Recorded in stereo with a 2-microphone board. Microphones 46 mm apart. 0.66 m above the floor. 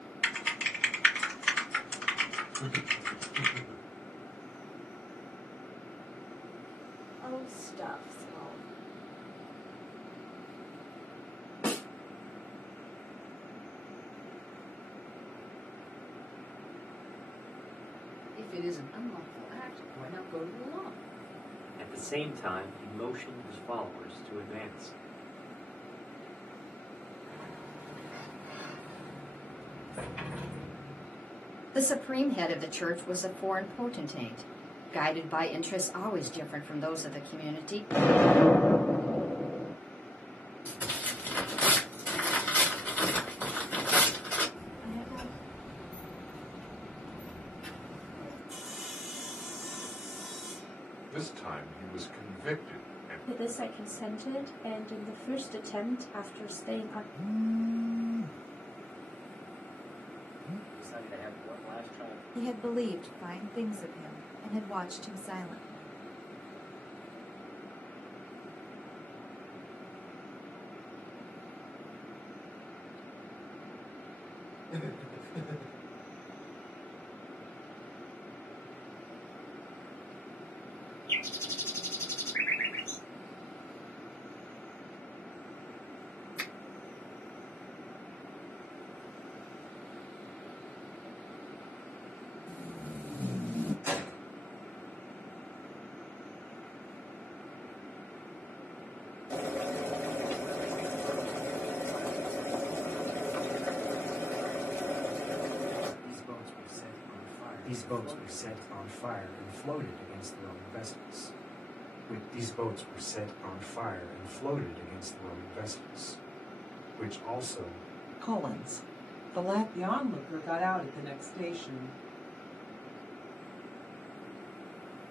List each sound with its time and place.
0.2 s typing on a keyboard: 25° left (ahead or behind), 1.5 m
2.6 s laughter: 25° right (ahead or behind), 1.1 m
7.2 s a woman speaking: 5° right (ahead or behind), 1.4 m
11.6 s a snare drum: 30° left (ahead or behind), 0.8 m
18.4 s a woman speaking: 20° right (ahead or behind), 0.9 m
21.8 s a man speaking: 5° right (ahead or behind), 0.9 m
27.3 s a sliding door: 30° right (ahead or behind), 1.3 m
31.8 s a woman speaking: 30° left (ahead or behind), 0.7 m
37.9 s an explosion: 40° left (ahead or behind), 0.8 m
40.6 s tearing paper: 35° left (ahead or behind), 1.4 m
44.6 s a child speaking: centre (ahead or behind), 1.4 m
48.5 s sawing: 10° right (ahead or behind), 0.8 m
51.1 s a man speaking: 5° right (ahead or behind), 1.5 m
53.3 s a woman speaking: 50° left (ahead or behind), 0.8 m
57.1 s a phone buzzing: 35° right (ahead or behind), 1.1 m
60.7 s a man speaking: 50° right (ahead or behind), 1.3 m
62.4 s a woman speaking: 15° right (ahead or behind), 0.6 m
74.7 s laughter: 10° right (ahead or behind), 1.4 m
81.1 s a bird: 75° left (ahead or behind), 0.9 m
86.4 s a finger snap: 40° right (ahead or behind), 0.8 m
92.5 s tape being pulled: 45° left (ahead or behind), 1.0 m
93.8 s a gunshot: 50° right (ahead or behind), 1.4 m
99.3 s boiling: 50° left (ahead or behind), 1.1 m
106.0 s a man speaking: 35° right (ahead or behind), 1.0 m
107.7 s a man speaking: 5° right (ahead or behind), 1.0 m
112.3 s a man speaking: centre (ahead or behind), 1.2 m
118.2 s a woman speaking: 25° right (ahead or behind), 0.5 m
119.7 s a woman speaking: 20° right (ahead or behind), 1.3 m